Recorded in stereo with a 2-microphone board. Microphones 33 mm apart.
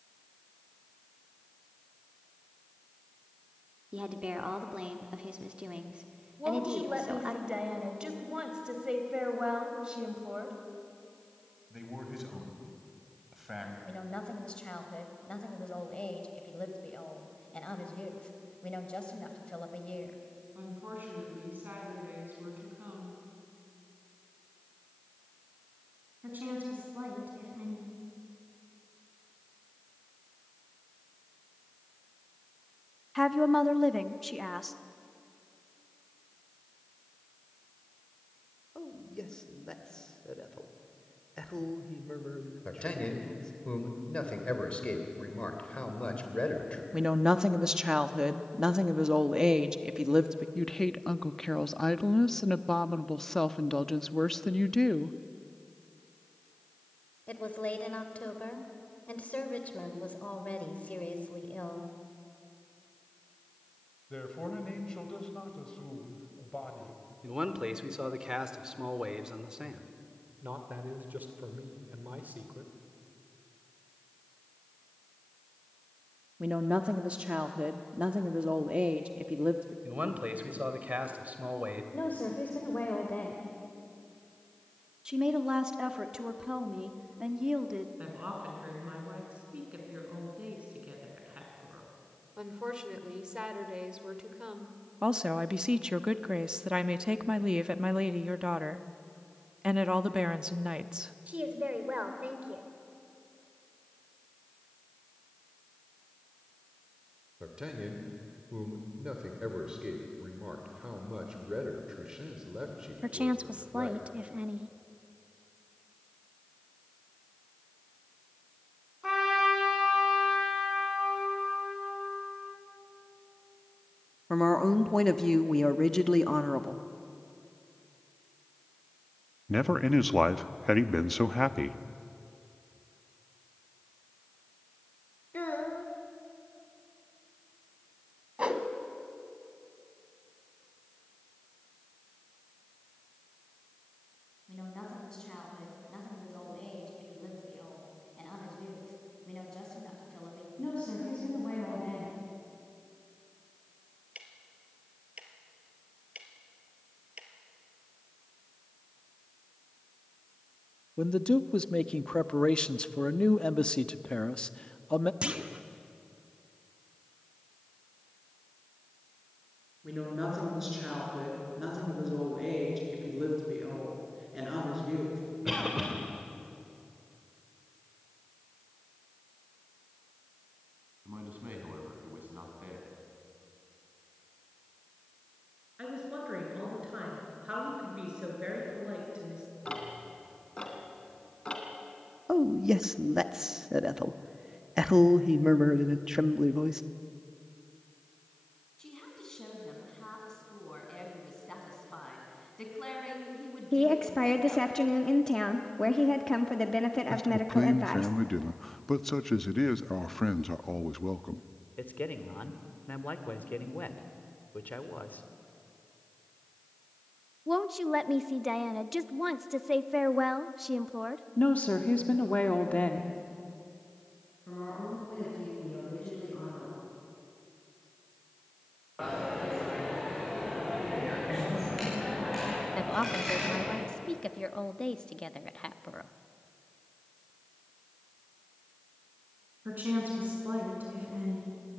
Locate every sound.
3.9 s a woman speaking: 35° right (ahead or behind), 1.4 m
6.4 s a woman speaking: 30° right (ahead or behind), 3.5 m
11.7 s a man speaking: 10° right (ahead or behind), 4 m
13.8 s a woman speaking: 35° left (ahead or behind), 3 m
20.6 s a woman speaking: 80° right, 7 m
26.2 s a woman speaking: 70° right (ahead or behind), 6 m
33.1 s a woman speaking: 5° left (ahead or behind), 1.0 m
38.8 s a man speaking: 25° left (ahead or behind), 2 m
42.6 s a man speaking: 35° left (ahead or behind), 3 m
46.9 s a woman speaking: 20° right (ahead or behind), 1.0 m
50.5 s a woman speaking: 10° left (ahead or behind), 0.7 m
57.3 s a woman speaking: 50° left (ahead or behind), 2.5 m
64.1 s a man speaking: 20° left (ahead or behind), 3 m
67.2 s a man speaking: 20° right (ahead or behind), 1.5 m
70.4 s a man speaking: 65° right (ahead or behind), 2.5 m
76.4 s a woman speaking: 45° right (ahead or behind), 0.9 m
79.8 s a man speaking: 55° right (ahead or behind), 2.5 m
81.9 s a woman speaking: 70° left (ahead or behind), 2.5 m
85.0 s a woman speaking: 25° right (ahead or behind), 1.4 m
88.0 s a woman speaking: 45° right (ahead or behind), 6 m
92.4 s a woman speaking: 30° right (ahead or behind), 2 m
95.0 s a woman speaking: 25° right (ahead or behind), 0.7 m
101.3 s a woman speaking: 45° right (ahead or behind), 2.5 m
107.4 s a man speaking: 25° right (ahead or behind), 2 m
113.0 s a woman speaking: 40° right (ahead or behind), 0.8 m
119.0 s a trumpet: 10° right (ahead or behind), 6 m
124.3 s a woman speaking: 15° left (ahead or behind), 0.8 m
129.5 s a man speaking: centre (ahead or behind), 0.7 m
135.3 s a child speaking: 70° left (ahead or behind), 1.7 m
138.4 s a whoosh: 35° right (ahead or behind), 1.6 m
144.5 s a woman speaking: 20° left (ahead or behind), 6.5 m
150.6 s a woman speaking: 40° left (ahead or behind), 5 m
154.2 s ticking: 45° right (ahead or behind), 2.5 m
161.0 s a man speaking: 30° left (ahead or behind), 0.7 m
165.2 s a clunk: 35° right (ahead or behind), 1.0 m
169.8 s a woman speaking: 10° right (ahead or behind), 8.5 m
175.4 s a cough: 5° right (ahead or behind), 3 m
181.1 s a man speaking: 60° right (ahead or behind), 4.5 m
185.8 s a woman speaking: 35° right (ahead or behind), 7.5 m
189.7 s ticking: 25° left (ahead or behind), 3 m
192.3 s a man speaking: 15° right (ahead or behind), 0.8 m
198.8 s a woman speaking: 15° left (ahead or behind), 5.5 m
203.7 s a woman speaking: 20° left (ahead or behind), 1.1 m
207.1 s a man speaking: 10° left (ahead or behind), 0.6 m
211.8 s a man speaking: 65° left (ahead or behind), 1.8 m
217.5 s a woman speaking: 5° right (ahead or behind), 0.8 m
221.4 s a woman speaking: 50° left (ahead or behind), 1.3 m
224.5 s a woman speaking: 45° left (ahead or behind), 6.5 m
229.0 s a dropped coin: centre (ahead or behind), 9 m
232.8 s a woman speaking: 25° left (ahead or behind), 0.8 m
239.7 s a woman speaking: 60° right (ahead or behind), 7 m